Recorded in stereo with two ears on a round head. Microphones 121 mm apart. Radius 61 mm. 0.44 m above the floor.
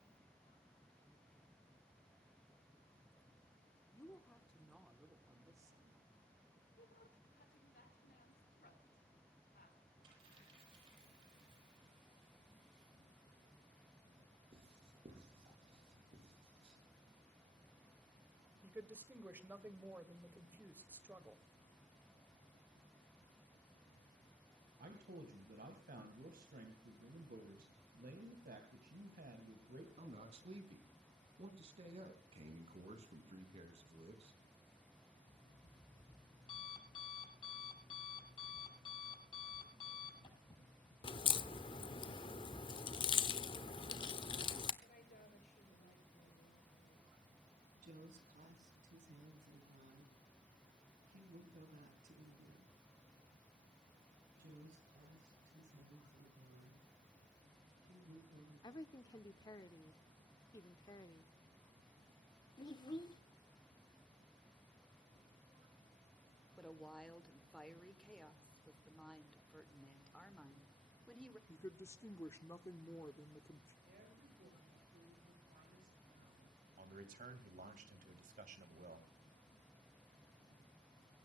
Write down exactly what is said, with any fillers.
You will have to gnaw a little on this side. Right. He could distinguish nothing more than the confused struggle. I told you that I found your strength with women voters lay in the fact that you had your great... I'm not sleepy. Want to stay up, cane cords from three pairs of lips. Joe's clasped his hands with mine. He would go back to England. Joe's clasped his hands with mine. He would go back. Everything can be parodied, even parody. What a wild and fiery chaos was the mind of Ferdinand Armine when he... He could distinguish nothing more than the confusion. On the return, he launched into a discussion of will.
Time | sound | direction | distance
3.9 | a woman speaking | 20° left (ahead or behind) | 1.5 m
6.8 | a woman speaking | 75° left (ahead or behind) | 6 m
10.0 | a dropped coin | 40° right (ahead or behind) | 8 m
14.5 | writing | 45° right (ahead or behind) | 7.5 m
18.6 | a woman speaking | 15° right (ahead or behind) | 1.7 m
24.8 | a man speaking | 70° right (ahead or behind) | 2.5 m
30.0 | a man speaking | 45° right (ahead or behind) | 3.5 m
35.1 | an alarm clock | 35° left (ahead or behind) | 6.5 m
41.0 | a crack | 35° left (ahead or behind) | 1.0 m
44.8 | a woman speaking | 60° left (ahead or behind) | 8.5 m
47.8 | a woman speaking | 60° right (ahead or behind) | 4 m
54.4 | a woman speaking | 60° right (ahead or behind) | 9.5 m
58.6 | a woman speaking | 30° left (ahead or behind) | 0.8 m
62.6 | a child speaking | 30° left (ahead or behind) | 0.8 m
66.6 | a woman speaking | 10° left (ahead or behind) | 1.4 m
71.5 | a woman speaking | 20° left (ahead or behind) | 0.7 m
73.8 | a woman speaking | 70° right (ahead or behind) | 8.5 m
76.8 | a man speaking | 65° right (ahead or behind) | 2.5 m